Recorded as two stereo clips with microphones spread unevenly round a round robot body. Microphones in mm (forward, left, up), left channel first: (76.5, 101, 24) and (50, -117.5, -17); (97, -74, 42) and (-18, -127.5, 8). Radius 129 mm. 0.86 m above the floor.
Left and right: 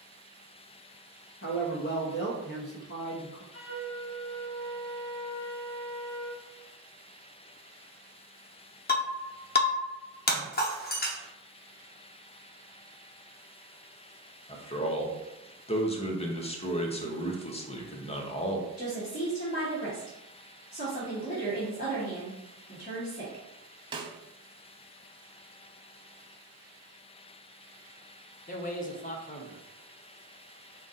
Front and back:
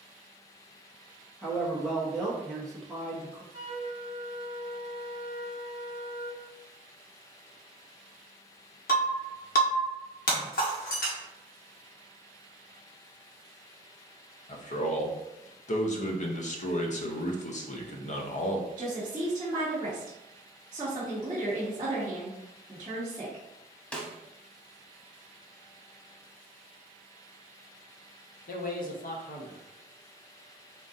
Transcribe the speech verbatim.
however well built and supplied. After all, those who had been destroyed so ruthlessly could not all. Joseph seized him by the wrist, saw something glitter in his other hand, and turned sick. Their ways are far from them.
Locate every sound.
1.4 s a man speaking: 130° left, 0.7 m
3.5 s a flute: 50° left, 1.8 m
8.9 s breaking glass: 35° left, 1.1 m
14.5 s a man speaking: 20° left, 0.7 m
18.8 s a woman speaking: 140° left, 1.0 m
23.9 s a snare drum: 25° right, 0.8 m
28.5 s a man speaking: 25° left, 0.8 m